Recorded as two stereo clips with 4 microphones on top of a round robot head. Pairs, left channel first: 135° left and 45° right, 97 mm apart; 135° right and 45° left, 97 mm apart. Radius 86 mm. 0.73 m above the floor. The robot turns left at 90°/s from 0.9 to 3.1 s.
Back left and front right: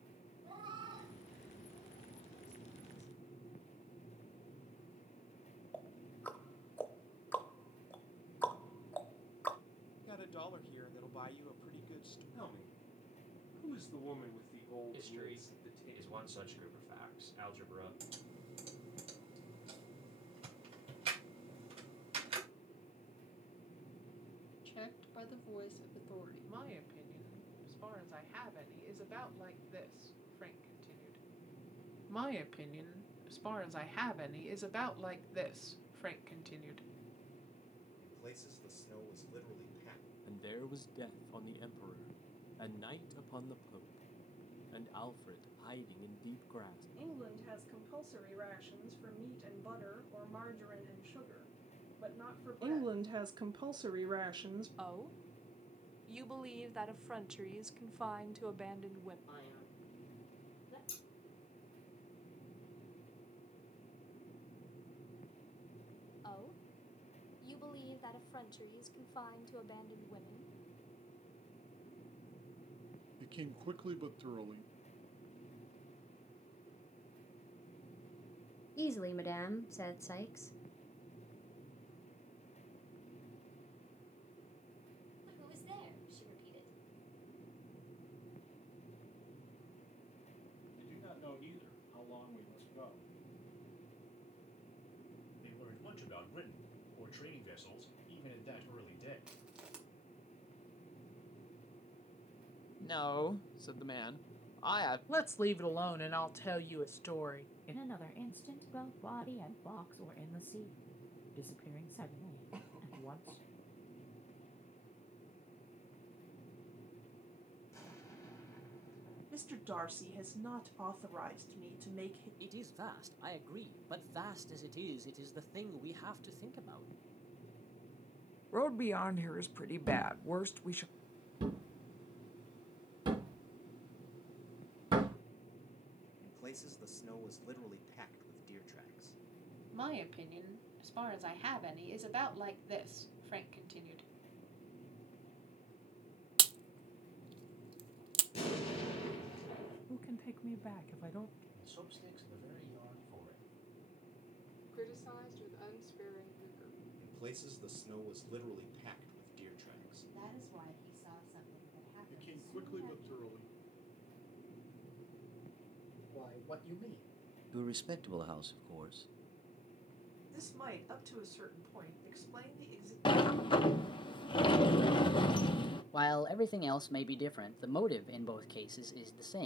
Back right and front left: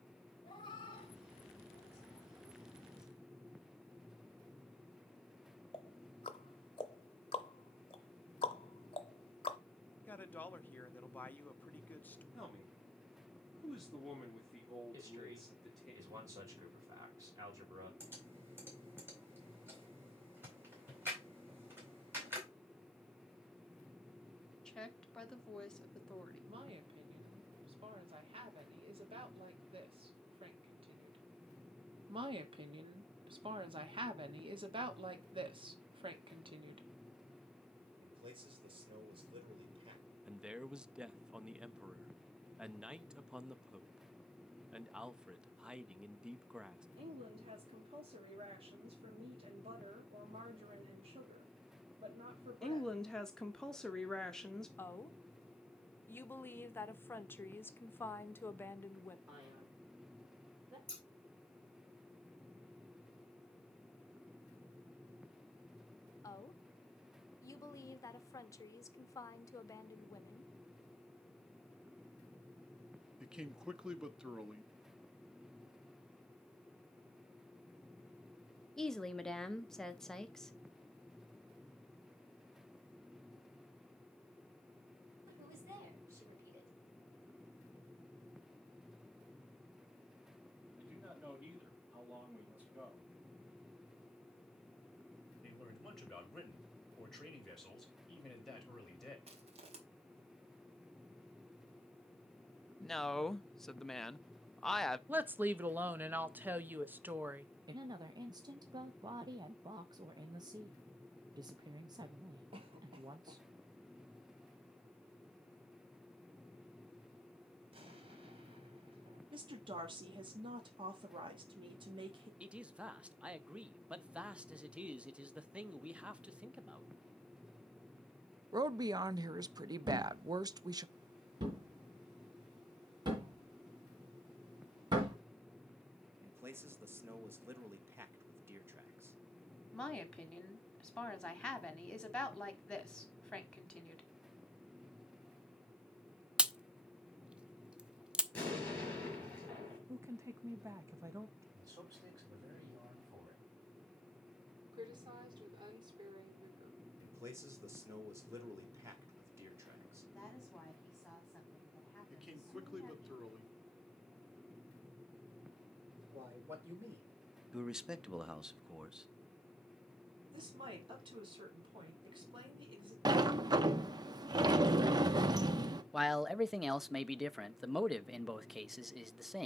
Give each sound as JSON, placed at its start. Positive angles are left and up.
{"t": 0.4, "sound": "a cat meowing", "azimuth_deg": -90, "distance_m": 1.0}
{"t": 5.7, "sound": "ticking", "azimuth_deg": -160, "distance_m": 0.5}
{"t": 10.0, "sound": "a man speaking", "azimuth_deg": 155, "distance_m": 0.9}
{"t": 12.3, "sound": "a man speaking", "azimuth_deg": 135, "distance_m": 1.8}
{"t": 14.9, "sound": "a man speaking", "azimuth_deg": -10, "distance_m": 4.0}
{"t": 18.0, "sound": "typing on a keyboard", "azimuth_deg": -20, "distance_m": 4.0}
{"t": 24.6, "sound": "a woman speaking", "azimuth_deg": 145, "distance_m": 1.4}
{"t": 26.5, "sound": "a woman speaking", "azimuth_deg": 30, "distance_m": 2.0}
{"t": 32.1, "sound": "a woman speaking", "azimuth_deg": 45, "distance_m": 1.6}
{"t": 38.0, "sound": "a man speaking", "azimuth_deg": 75, "distance_m": 2.5}
{"t": 40.2, "sound": "a man speaking", "azimuth_deg": 125, "distance_m": 0.6}
{"t": 47.0, "sound": "a woman speaking", "azimuth_deg": 30, "distance_m": 1.8}
{"t": 52.6, "sound": "a woman speaking", "azimuth_deg": -55, "distance_m": 0.8}
{"t": 54.8, "sound": "a woman speaking", "azimuth_deg": -120, "distance_m": 0.9}
{"t": 59.3, "sound": "a man speaking", "azimuth_deg": 125, "distance_m": 3.0}
{"t": 60.9, "sound": "scissors", "azimuth_deg": 145, "distance_m": 3.5}
{"t": 66.2, "sound": "a woman speaking", "azimuth_deg": 175, "distance_m": 0.9}
{"t": 73.2, "sound": "a man speaking", "azimuth_deg": -35, "distance_m": 0.8}
{"t": 78.8, "sound": "a woman speaking", "azimuth_deg": 145, "distance_m": 0.8}
{"t": 85.3, "sound": "a woman speaking", "azimuth_deg": -15, "distance_m": 5.0}
{"t": 90.8, "sound": "a man speaking", "azimuth_deg": 120, "distance_m": 3.5}
{"t": 95.4, "sound": "a man speaking", "azimuth_deg": 140, "distance_m": 3.5}
{"t": 99.3, "sound": "crushing", "azimuth_deg": 35, "distance_m": 1.8}
{"t": 102.8, "sound": "a man speaking", "azimuth_deg": 140, "distance_m": 0.5}
{"t": 105.1, "sound": "a woman speaking", "azimuth_deg": 100, "distance_m": 0.8}
{"t": 107.7, "sound": "a woman speaking", "azimuth_deg": 70, "distance_m": 0.7}
{"t": 112.5, "sound": "a cough", "azimuth_deg": 30, "distance_m": 2.0}
{"t": 117.7, "sound": "an explosion", "azimuth_deg": 70, "distance_m": 2.5}
{"t": 119.3, "sound": "a woman speaking", "azimuth_deg": 25, "distance_m": 1.4}
{"t": 122.4, "sound": "a man speaking", "azimuth_deg": -25, "distance_m": 0.8}
{"t": 128.5, "sound": "a woman speaking", "azimuth_deg": 75, "distance_m": 0.5}
{"t": 129.9, "sound": "a thud", "azimuth_deg": 0, "distance_m": 2.5}
{"t": 136.2, "sound": "a man speaking", "azimuth_deg": 95, "distance_m": 1.0}
{"t": 139.7, "sound": "a woman speaking", "azimuth_deg": -55, "distance_m": 1.6}
{"t": 146.4, "sound": "a crack", "azimuth_deg": -35, "distance_m": 0.6}
{"t": 148.3, "sound": "an explosion", "azimuth_deg": 150, "distance_m": 3.5}
{"t": 149.9, "sound": "a woman speaking", "azimuth_deg": 80, "distance_m": 0.8}
{"t": 151.5, "sound": "a man speaking", "azimuth_deg": -10, "distance_m": 5.0}
{"t": 154.7, "sound": "a woman speaking", "azimuth_deg": 85, "distance_m": 2.5}
{"t": 157.0, "sound": "a man speaking", "azimuth_deg": -20, "distance_m": 2.0}
{"t": 160.1, "sound": "a woman speaking", "azimuth_deg": -50, "distance_m": 1.8}
{"t": 162.1, "sound": "a man speaking", "azimuth_deg": 130, "distance_m": 1.8}
{"t": 166.1, "sound": "a man speaking", "azimuth_deg": 110, "distance_m": 3.0}
{"t": 167.5, "sound": "a man speaking", "azimuth_deg": -35, "distance_m": 0.7}
{"t": 170.3, "sound": "a woman speaking", "azimuth_deg": 10, "distance_m": 3.5}
{"t": 173.1, "sound": "a sliding door", "azimuth_deg": 95, "distance_m": 0.6}
{"t": 175.9, "sound": "a man speaking", "azimuth_deg": 130, "distance_m": 0.5}